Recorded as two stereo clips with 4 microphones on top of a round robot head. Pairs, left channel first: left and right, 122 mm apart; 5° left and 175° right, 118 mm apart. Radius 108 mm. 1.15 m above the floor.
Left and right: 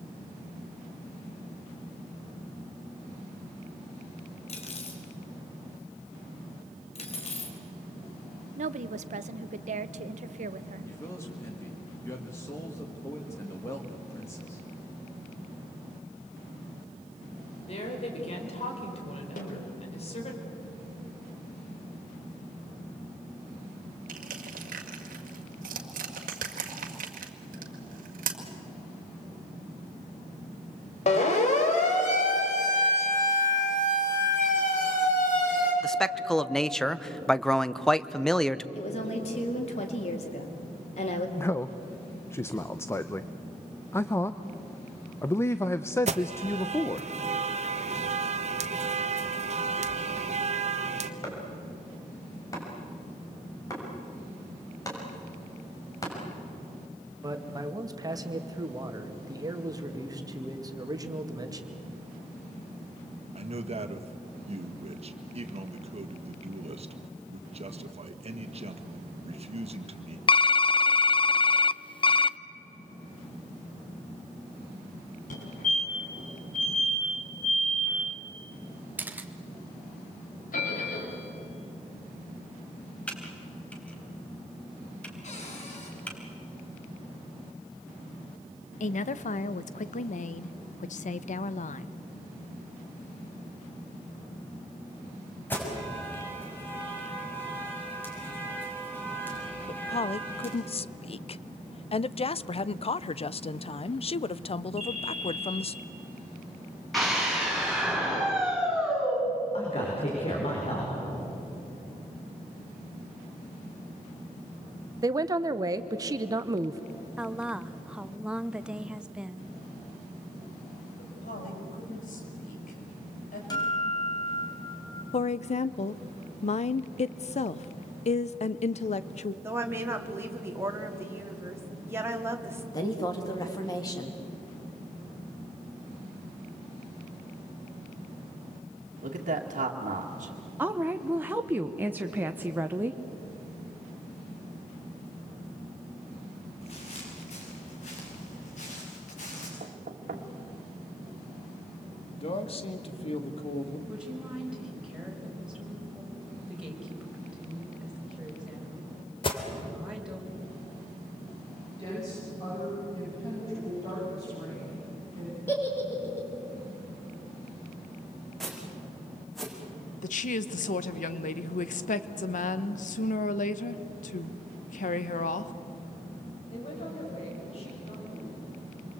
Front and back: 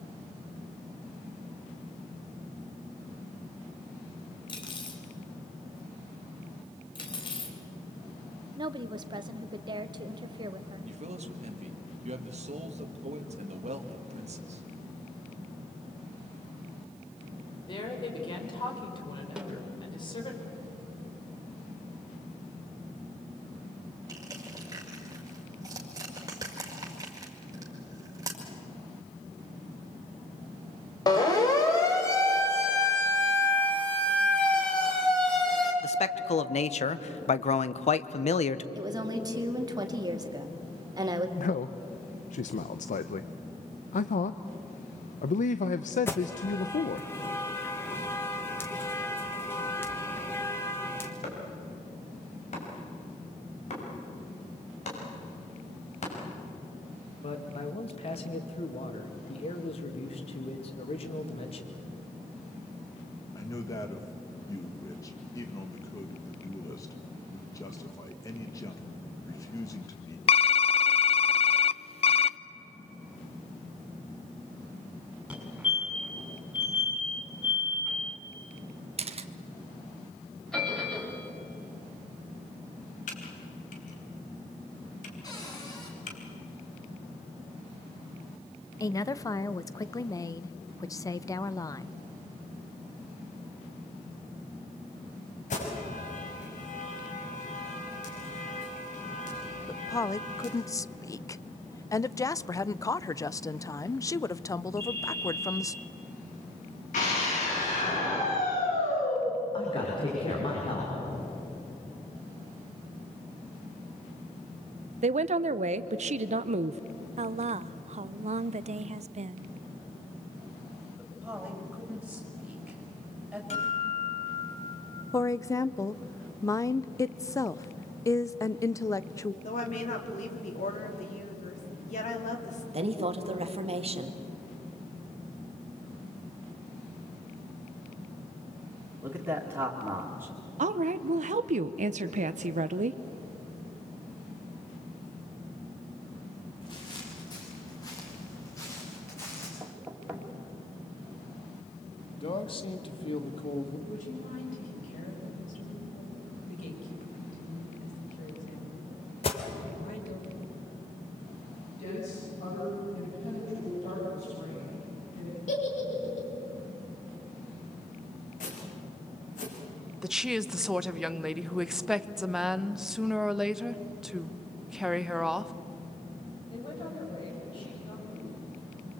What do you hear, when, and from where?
4.5 s cutlery clinking: 55° left, 4 m
8.6 s a woman speaking: 115° right, 0.8 m
10.8 s a man speaking: 160° left, 1.5 m
17.7 s a woman speaking: 55° left, 5.5 m
19.4 s a snare drum: 105° left, 4 m
24.1 s crushing: 105° right, 1.8 m
31.1 s a siren: 60° left, 4.5 m; by 35.7 s 95° left, 4.5 m
35.8 s a man speaking: 5° left, 0.9 m
38.8 s a woman speaking: 130° left, 2.5 m
41.4 s a man speaking: 20° left, 0.7 m
46.1 s an alarm: 65° right, 1.3 m
51.2 s chopping: 30° left, 6 m
57.2 s a man speaking: 30° right, 2 m
63.4 s a man speaking: 60° right, 1.9 m
70.3 s typing on a keyboard: 40° left, 0.5 m
75.3 s a fire alarm: 105° left, 7 m
79.0 s a camera shutter: 165° right, 1.2 m
80.5 s a bell: 90° left, 5.5 m
83.1 s typing on a keyboard: 10° left, 3.5 m
85.2 s a cupboard door: 65° left, 6 m
88.8 s a woman speaking: 70° left, 0.8 m
95.5 s an alarm: 15° left, 6.5 m
99.7 s a woman speaking: 65° left, 0.6 m
104.8 s a ringtone: 5° right, 9 m
106.9 s a scream: straight ahead, 10 m
109.5 s a man speaking: 50° left, 5.5 m
115.0 s a woman speaking: 155° right, 0.7 m
117.2 s a woman speaking: 170° right, 0.6 m
121.0 s a woman speaking: 105° left, 6.5 m
123.5 s a guitar: 35° left, 5 m
125.1 s a woman speaking: 70° left, 0.6 m
129.4 s a woman speaking: 20° right, 2.5 m
132.7 s a woman speaking: 155° left, 1.9 m
139.0 s a man speaking: 100° right, 2 m
140.6 s a woman speaking: 165° right, 0.6 m
146.6 s footsteps: 55° left, 6 m; by 149.5 s 75° left, 8 m
149.6 s knocking: 100° right, 2.0 m
152.1 s a man speaking: 50° left, 2 m
153.9 s a woman speaking: 10° right, 5.5 m
159.2 s an alarm: 45° left, 3 m
161.8 s a woman speaking: 30° left, 9.5 m
165.5 s a giggle: 20° left, 5 m
168.4 s footsteps: straight ahead, 5.5 m
170.0 s a woman speaking: 100° left, 1.1 m
176.5 s a woman speaking: 50° left, 8.5 m